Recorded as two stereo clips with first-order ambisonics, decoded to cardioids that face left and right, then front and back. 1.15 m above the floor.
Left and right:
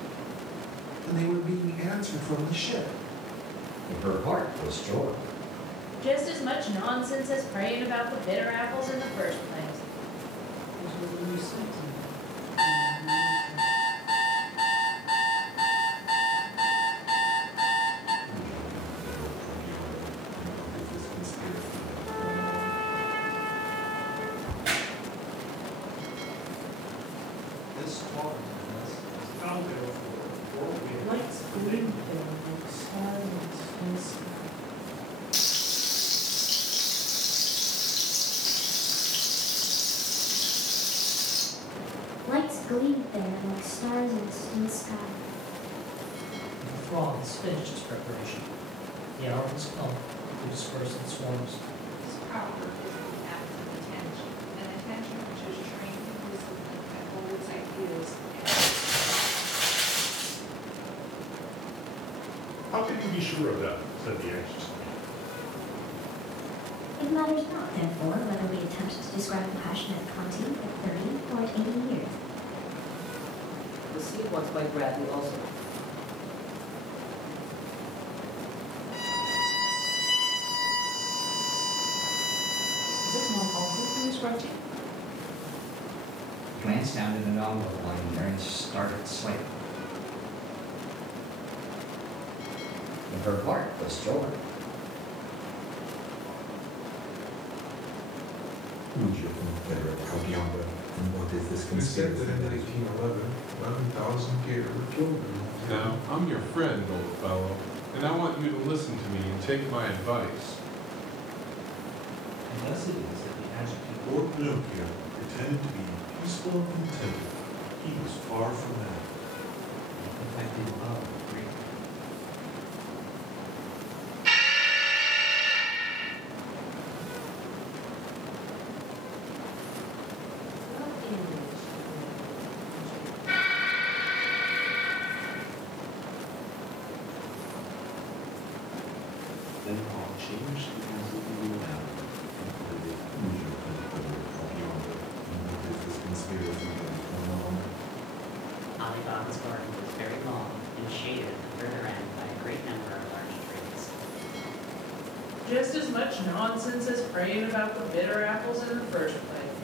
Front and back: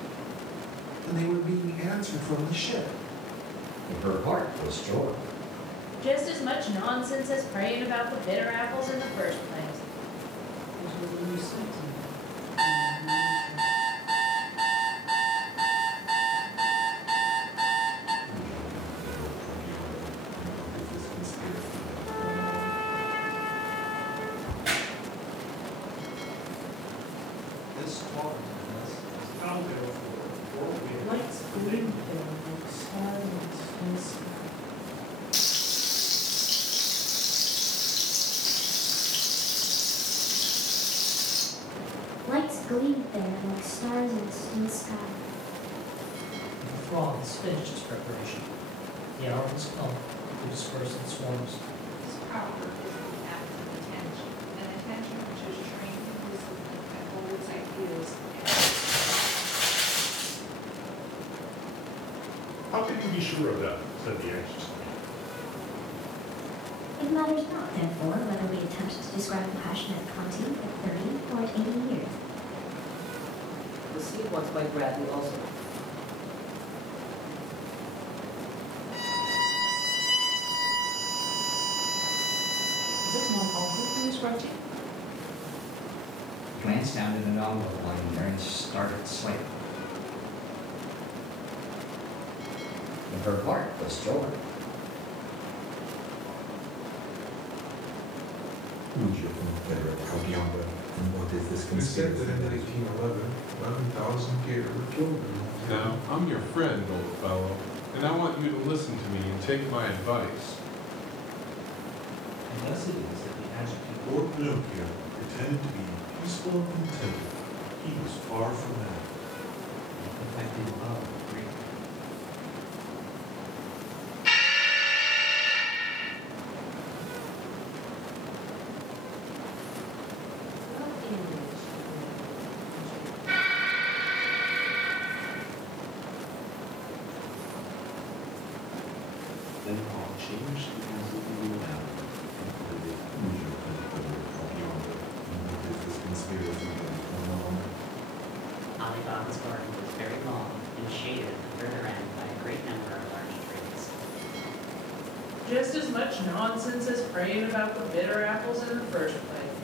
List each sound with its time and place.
1.0 s a woman speaking: 25° left, 1.4 m
3.9 s a man speaking: 155° right, 1.1 m
6.0 s a woman speaking: 35° left, 0.6 m
10.8 s a woman speaking: 30° left, 1.2 m
12.6 s an alarm clock: 85° left, 1.6 m
18.2 s a man speaking: 85° right, 1.2 m
22.1 s a trumpet: 40° right, 0.7 m
24.4 s a crack: 115° right, 1.2 m
27.8 s a man speaking: 35° left, 0.5 m
29.4 s a man speaking: 175° right, 1.3 m
31.0 s a woman speaking: 60° right, 0.5 m
35.3 s frying: 40° left, 0.5 m
42.3 s a woman speaking: 60° left, 1.0 m
46.6 s a man speaking: 25° left, 1.5 m
52.0 s a woman speaking: 170° right, 1.4 m
58.5 s crumpling: 25° right, 1.2 m
62.7 s a man speaking: 20° left, 1.3 m
67.0 s a woman speaking: 50° left, 1.0 m
73.8 s a man speaking: 110° left, 0.7 m
78.9 s a violin: 55° left, 1.6 m
83.0 s a woman speaking: 160° right, 0.7 m
86.5 s a man speaking: 20° right, 1.0 m
93.1 s a man speaking: 50° right, 0.7 m
98.9 s a man speaking: 160° right, 1.2 m
101.7 s a man speaking: 80° left, 1.3 m
105.7 s a man speaking: 25° right, 0.6 m
112.5 s a man speaking: 50° right, 0.6 m
114.0 s a man speaking: 95° right, 0.9 m
120.0 s a man speaking: 100° left, 0.7 m
124.2 s an alarm: 50° right, 0.6 m
130.7 s a woman speaking: 135° left, 1.0 m
133.3 s an alarm: 120° left, 0.8 m
139.6 s a man speaking: 50° left, 0.9 m
143.2 s a man speaking: 35° left, 0.7 m
148.8 s a man speaking: 100° left, 0.8 m
155.5 s a woman speaking: 95° left, 1.2 m